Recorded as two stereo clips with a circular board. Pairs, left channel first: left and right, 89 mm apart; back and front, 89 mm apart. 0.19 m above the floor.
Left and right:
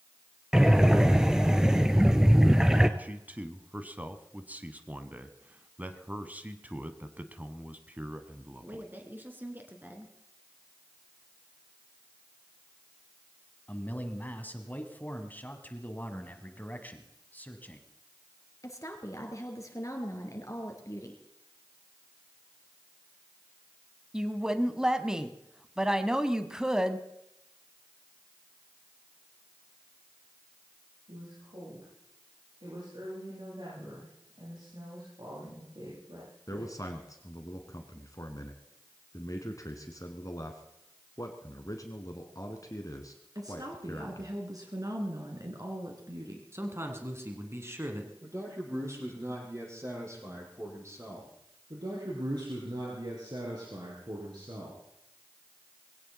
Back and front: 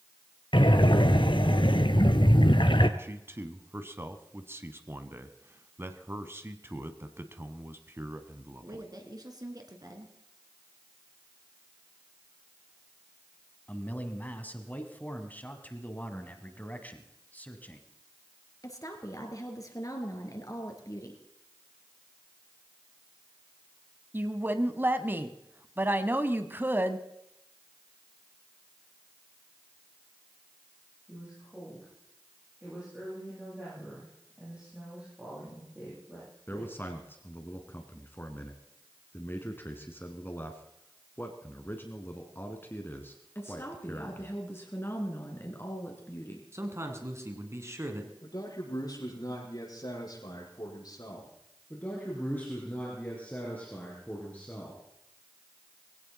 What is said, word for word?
She, too, herself would cease one day. Let her see to it that the tone was pure and lovely. Wait a bit, we shall soon get to bed. A milling mass of white forms shot through the water in every direction, searching. At Stapi, I beheld this phenomenon in all its beauty. You wouldn't let me, but I know you could. It was cold. It was early in November, and the snow was falling in big, wet. There was silence on the little company for a minute. Then Major Tracy said with a laugh, "What an original little oddity it is." At Stapi, I beheld this phenomenon in all its beauty. Sometimes Lucy would be sure that... But Doctor Bruce was not yet satisfied for himself. But Doctor Bruce was not yet satisfied for himself.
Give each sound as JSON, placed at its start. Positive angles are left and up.
{"t": 0.5, "sound": "breathing", "azimuth_deg": -170, "distance_m": 1.0}
{"t": 3.0, "sound": "a man speaking", "azimuth_deg": -35, "distance_m": 1.2}
{"t": 8.6, "sound": "a woman speaking", "azimuth_deg": -25, "distance_m": 2.5}
{"t": 13.7, "sound": "a man speaking", "azimuth_deg": 135, "distance_m": 1.7}
{"t": 18.6, "sound": "a woman speaking", "azimuth_deg": 135, "distance_m": 3.0}
{"t": 24.1, "sound": "a woman speaking", "azimuth_deg": -15, "distance_m": 1.0}
{"t": 31.1, "sound": "a woman speaking", "azimuth_deg": -75, "distance_m": 9.5}
{"t": 36.5, "sound": "a man speaking", "azimuth_deg": 120, "distance_m": 1.6}
{"t": 43.4, "sound": "a woman speaking", "azimuth_deg": -125, "distance_m": 2.0}
{"t": 46.5, "sound": "a man speaking", "azimuth_deg": -40, "distance_m": 2.0}
{"t": 48.2, "sound": "a man speaking", "azimuth_deg": -140, "distance_m": 6.5}
{"t": 51.7, "sound": "a man speaking", "azimuth_deg": -110, "distance_m": 3.5}